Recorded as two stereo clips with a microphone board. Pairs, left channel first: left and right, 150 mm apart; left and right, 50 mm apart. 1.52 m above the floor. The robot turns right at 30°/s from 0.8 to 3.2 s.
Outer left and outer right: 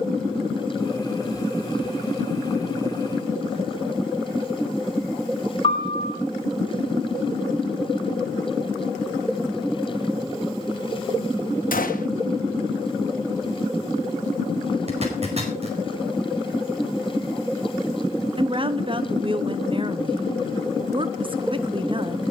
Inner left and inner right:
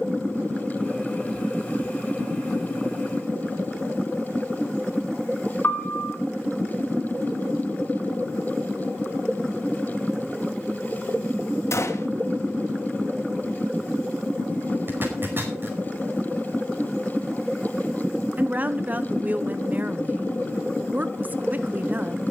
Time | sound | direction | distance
5.6 | a piano | 35° left (ahead or behind) | 3.5 m
11.7 | a gunshot | 65° left (ahead or behind) | 1.7 m
14.9 | a zipper | 45° right (ahead or behind) | 5 m
18.4 | a woman speaking | 35° right (ahead or behind) | 1.0 m